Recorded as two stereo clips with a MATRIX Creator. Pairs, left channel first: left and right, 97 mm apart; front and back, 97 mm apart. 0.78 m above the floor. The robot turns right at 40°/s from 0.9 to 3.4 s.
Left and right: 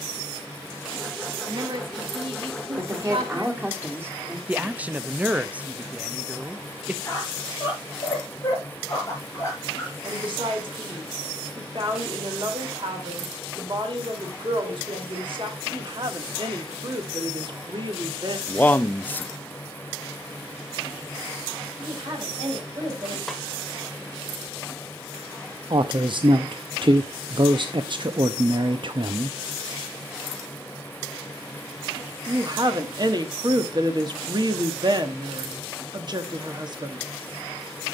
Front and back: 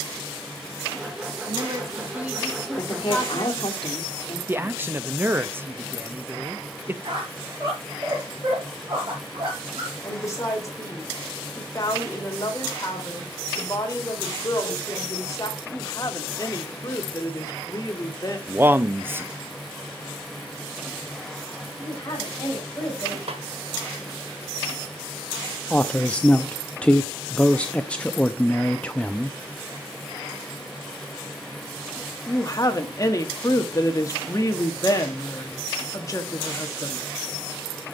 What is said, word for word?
The action of the nerves, you began, you believe? If... And besides these, he found in another cavern the bodies of the girls who had been sacrificed. You haven't any proof that it is really this. One. You haven't any proof that it is. Author's note to Beau's extraordinary twin. You haven't any proof that it is really Ben, objected her husband.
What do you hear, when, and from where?
1.5 s a woman speaking: 140° right, 1.2 m; by 3.7 s 60° right, 1.2 m
2.8 s a woman speaking: 45° right, 2 m; by 4.4 s 20° right, 2 m
4.5 s a man speaking: 145° right, 0.6 m
7.0 s a squeak: 150° left, 4.5 m
10.0 s a woman speaking: 55° right, 3.5 m
15.7 s a woman speaking: 50° right, 1.6 m
18.5 s a man speaking: 140° left, 0.5 m
21.8 s a woman speaking: 65° right, 4.5 m
23.3 s a snare drum: straight behind, 1.5 m
25.7 s a man speaking: 75° right, 0.6 m
32.3 s a woman speaking: 50° right, 1.1 m